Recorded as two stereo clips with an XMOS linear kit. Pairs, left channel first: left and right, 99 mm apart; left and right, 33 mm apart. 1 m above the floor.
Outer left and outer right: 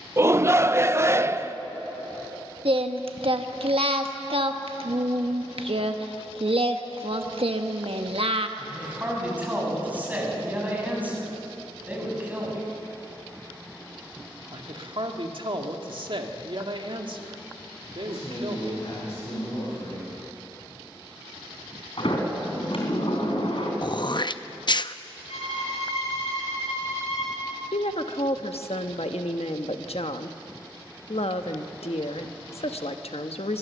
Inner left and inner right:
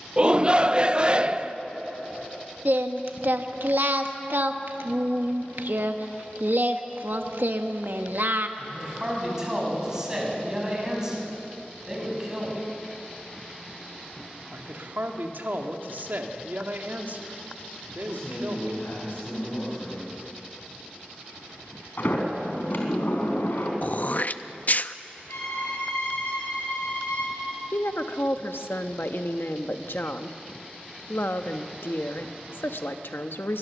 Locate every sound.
0.2 s a shout: 25° right (ahead or behind), 0.6 m
2.6 s singing: 65° right (ahead or behind), 1.2 m
8.6 s a man speaking: 15° right (ahead or behind), 7 m
14.5 s a man speaking: 55° right (ahead or behind), 2.0 m
18.0 s a man speaking: 80° left, 9 m
22.0 s a sliding door: 60° left (ahead or behind), 4 m
23.8 s throat clearing: 50° left (ahead or behind), 0.5 m
25.3 s a violin: 85° left, 8 m
27.7 s a woman speaking: 80° left, 1.2 m